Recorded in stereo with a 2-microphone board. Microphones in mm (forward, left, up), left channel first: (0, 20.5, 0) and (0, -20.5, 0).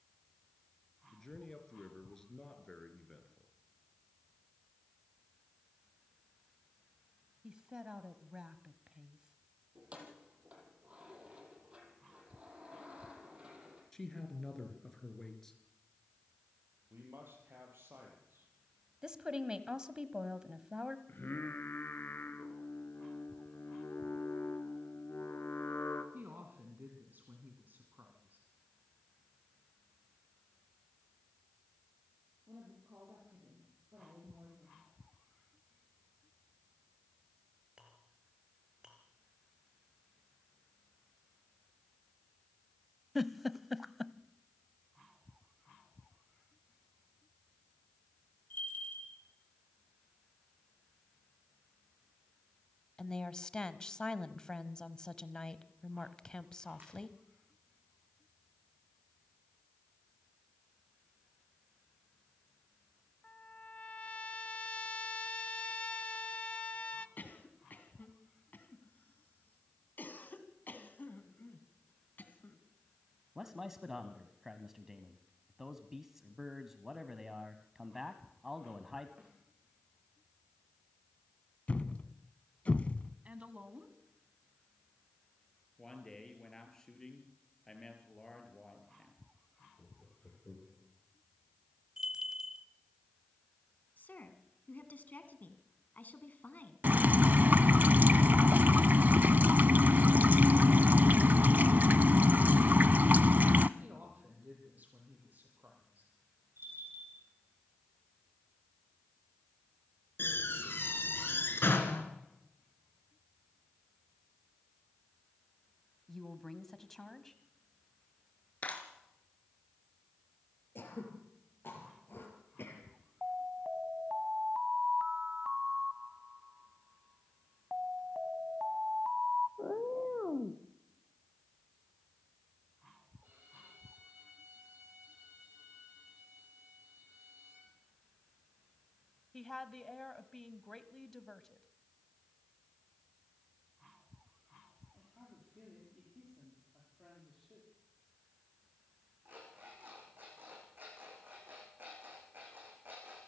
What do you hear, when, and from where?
1.1 s a man speaking: 15° left (ahead or behind), 3 m
7.4 s a woman speaking: 25° right (ahead or behind), 1.1 m
9.8 s keys jangling: 30° right (ahead or behind), 4.5 m
13.9 s a man speaking: 15° left (ahead or behind), 3.5 m
16.9 s a man speaking: 70° right (ahead or behind), 7 m
19.0 s a woman speaking: 20° right (ahead or behind), 1.3 m
21.1 s singing: 60° left (ahead or behind), 1.9 m
26.1 s a woman speaking: 55° right (ahead or behind), 2.5 m
32.5 s a woman speaking: 65° right (ahead or behind), 6.5 m
37.8 s a clink: 20° right (ahead or behind), 3 m
43.1 s a giggle: centre (ahead or behind), 0.6 m
48.5 s a bell: 50° left (ahead or behind), 5.5 m
53.0 s a woman speaking: 20° left (ahead or behind), 1.0 m
56.8 s a ringtone: 55° right (ahead or behind), 10 m
63.2 s a trumpet: 35° left (ahead or behind), 0.6 m
67.2 s a cough: 50° left (ahead or behind), 2.5 m
73.3 s a man speaking: 10° right (ahead or behind), 1.2 m
79.2 s a snare drum: 25° right (ahead or behind), 8.5 m
81.7 s a thud: 35° left (ahead or behind), 0.6 m
83.2 s a woman speaking: 30° right (ahead or behind), 1.8 m
85.8 s a man speaking: 15° left (ahead or behind), 4 m
89.8 s laughter: 30° left (ahead or behind), 4 m
92.0 s a bell: 15° right (ahead or behind), 1.3 m
94.0 s a woman speaking: 45° left (ahead or behind), 2 m
96.8 s dripping: 50° right (ahead or behind), 0.6 m
103.8 s a woman speaking: 45° right (ahead or behind), 7.5 m
106.6 s a bell: 70° right (ahead or behind), 9.5 m
110.2 s a door slam: 65° left (ahead or behind), 2.5 m
116.1 s a woman speaking: 10° left (ahead or behind), 1.4 m
118.6 s a clap: 40° left (ahead or behind), 3 m
120.8 s throat clearing: 65° left (ahead or behind), 5.5 m
123.2 s an alarm: 20° right (ahead or behind), 1.1 m
129.6 s a cat meowing: 10° left (ahead or behind), 1.4 m
133.2 s a violin: 55° right (ahead or behind), 8.5 m
139.3 s a woman speaking: 10° left (ahead or behind), 1.1 m
144.9 s a man speaking: 5° right (ahead or behind), 9 m
149.2 s an alarm clock: 55° right (ahead or behind), 8.5 m